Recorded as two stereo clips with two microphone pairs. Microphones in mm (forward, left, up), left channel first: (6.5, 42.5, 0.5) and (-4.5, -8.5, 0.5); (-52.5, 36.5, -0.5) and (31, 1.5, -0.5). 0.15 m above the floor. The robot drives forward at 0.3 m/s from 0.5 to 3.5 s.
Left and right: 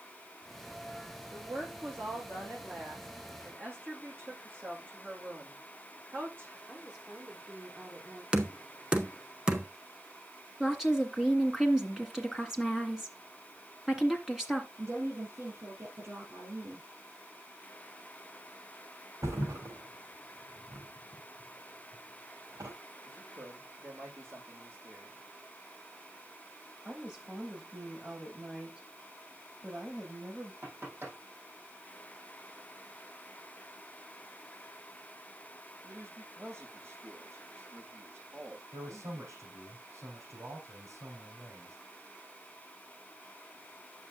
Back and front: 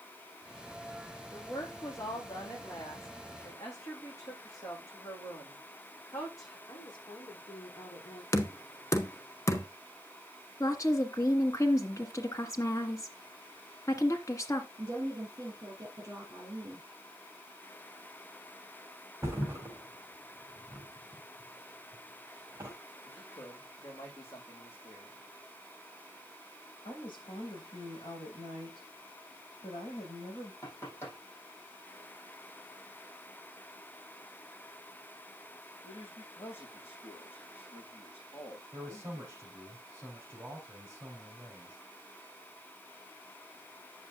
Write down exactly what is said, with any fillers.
The work was all done at last, and Esther betook herself to her room. How t- I was going to bring it out at night. Blotches of green and crimson drifted across my eyes. My conductor stopped. Don't even think he'll get the drop on me. There might be something mysterious. I was fond of being out at night, but I have never... It is because of his skills Smithy is called. There was so much to do, so much to alter in so many ways.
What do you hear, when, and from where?
1.3 s a woman speaking: 150° right, 8 m
6.7 s a woman speaking: 165° right, 5 m
8.3 s knocking: 165° right, 1.1 m
10.6 s a woman speaking: straight behind, 2.0 m
14.8 s a woman speaking: 70° right, 3 m
19.2 s a thud: 85° right, 4.5 m
23.0 s a man speaking: 140° right, 9 m
26.9 s a woman speaking: 170° right, 7 m
30.6 s knocking: 140° right, 5.5 m
35.8 s a man speaking: 140° right, 8.5 m
38.7 s a man speaking: 85° right, 4.5 m